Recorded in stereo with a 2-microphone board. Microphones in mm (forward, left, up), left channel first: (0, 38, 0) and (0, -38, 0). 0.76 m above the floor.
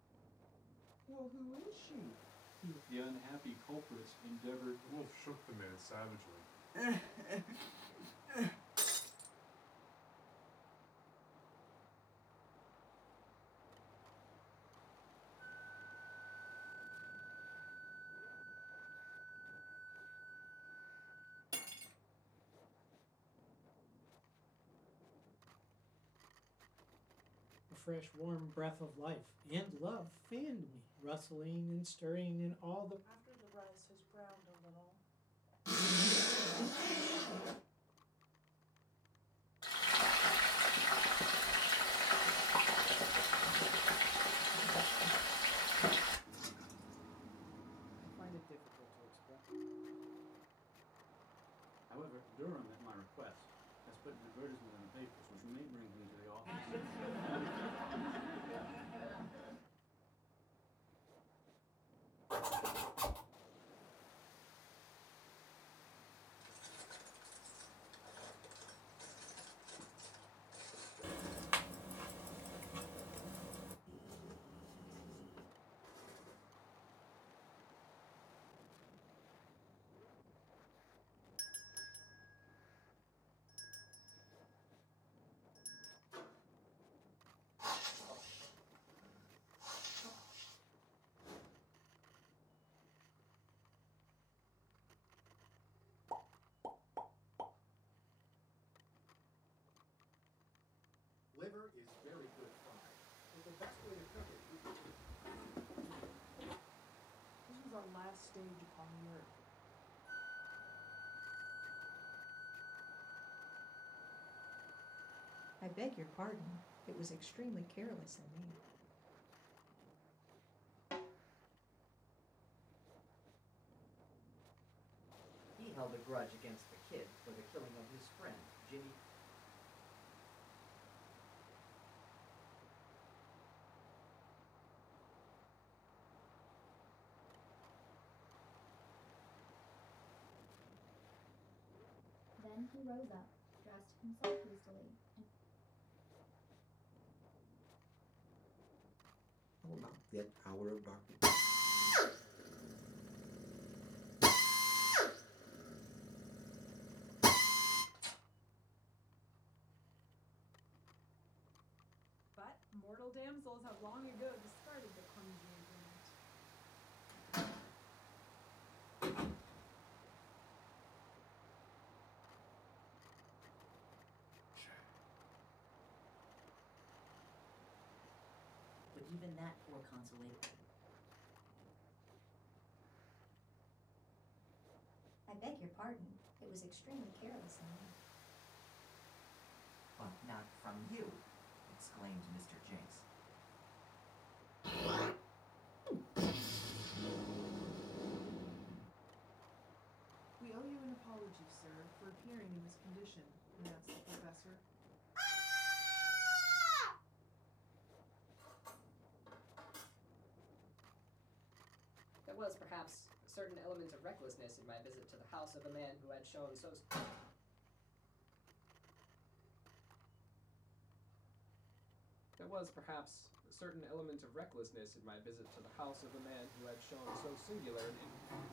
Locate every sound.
1.1 s a woman speaking: 65° left (ahead or behind), 2.0 m
2.9 s a man speaking: 40° right (ahead or behind), 1.3 m
4.8 s a man speaking: 65° left (ahead or behind), 1.5 m
6.8 s crying: 35° right (ahead or behind), 0.6 m
8.8 s breaking glass: 75° right (ahead or behind), 0.6 m
15.4 s a flute: 80° left, 1.9 m
21.5 s cutlery clinking: 50° right (ahead or behind), 0.7 m
27.7 s a man speaking: centre (ahead or behind), 0.9 m
33.0 s a woman speaking: 45° left (ahead or behind), 1.9 m
35.6 s a zipper: 45° left (ahead or behind), 1.5 m
39.6 s frying: 80° left, 1.4 m
46.3 s a splash: 55° left (ahead or behind), 1.4 m
48.0 s a man speaking: 25° left (ahead or behind), 0.6 m
49.5 s a ringtone: 80° left, 1.6 m
51.9 s a man speaking: 55° right (ahead or behind), 0.7 m
56.5 s laughter: 5° right (ahead or behind), 0.8 m
62.3 s a zipper: 20° left (ahead or behind), 1.3 m
66.4 s keys jangling: 80° left, 1.2 m
71.0 s ticking: 30° right (ahead or behind), 0.5 m
73.9 s a bird: 65° left (ahead or behind), 1.7 m
75.8 s an explosion: 50° left (ahead or behind), 1.7 m
81.4 s a doorbell: 20° right (ahead or behind), 0.9 m
86.1 s a microwave: 60° left (ahead or behind), 1.3 m
87.6 s breathing: 40° right (ahead or behind), 1.0 m
91.1 s a whoosh: 60° left (ahead or behind), 1.8 m
96.1 s a pop: 45° right (ahead or behind), 0.6 m
101.3 s a man speaking: 65° left (ahead or behind), 1.7 m
103.6 s footsteps: 60° left (ahead or behind), 1.7 m; by 106.6 s 15° right (ahead or behind), 0.7 m
105.6 s knocking: 60° left (ahead or behind), 0.5 m
107.5 s a woman speaking: 30° right (ahead or behind), 0.8 m
110.0 s a flute: 50° left (ahead or behind), 1.4 m
115.6 s a woman speaking: 10° left (ahead or behind), 0.7 m
120.9 s a snare drum: 35° left (ahead or behind), 0.8 m
125.6 s a man speaking: 20° left (ahead or behind), 1.1 m
142.4 s a woman speaking: 65° left (ahead or behind), 2.0 m
144.2 s a snare drum: 25° left (ahead or behind), 0.6 m
149.6 s a man speaking: 35° left (ahead or behind), 0.7 m
151.2 s a drill: 65° left (ahead or behind), 0.9 m
157.9 s tearing paper: 70° left (ahead or behind), 1.5 m
162.4 s a woman speaking: 40° left (ahead or behind), 0.7 m
167.1 s a door slam: 55° left (ahead or behind), 0.7 m
169.0 s a thud: 40° left (ahead or behind), 1.0 m
174.5 s whispering: 45° left (ahead or behind), 1.5 m
178.9 s a man speaking: 5° right (ahead or behind), 1.0 m
180.4 s a clap: 55° left (ahead or behind), 1.3 m
185.3 s a woman speaking: 50° left (ahead or behind), 2 m
190.0 s a man speaking: 50° left (ahead or behind), 2 m
194.6 s an explosion: 60° left (ahead or behind), 0.6 m
200.4 s a woman speaking: 20° right (ahead or behind), 0.8 m
203.7 s chopping: 25° right (ahead or behind), 0.8 m
205.2 s a scream: 50° left (ahead or behind), 2 m
208.4 s cutlery clinking: 80° left, 1.3 m
212.3 s a man speaking: 40° left (ahead or behind), 1.0 m
216.9 s a door slam: 40° left (ahead or behind), 1.4 m
222.4 s a man speaking: 35° left (ahead or behind), 0.7 m
227.1 s a sliding door: 55° left (ahead or behind), 1.6 m